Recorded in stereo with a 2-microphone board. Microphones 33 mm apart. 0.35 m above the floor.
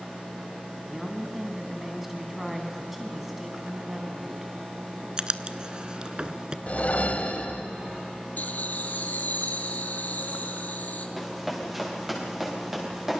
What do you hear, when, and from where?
0.9 s a woman speaking: 10° right (ahead or behind), 3.5 m
5.2 s writing: 30° right (ahead or behind), 0.8 m
6.7 s a whoosh: 50° left (ahead or behind), 2 m
8.4 s laughter: 60° left (ahead or behind), 3 m
11.2 s running footsteps: 5° right (ahead or behind), 7 m; by 13.2 s 15° right (ahead or behind), 7.5 m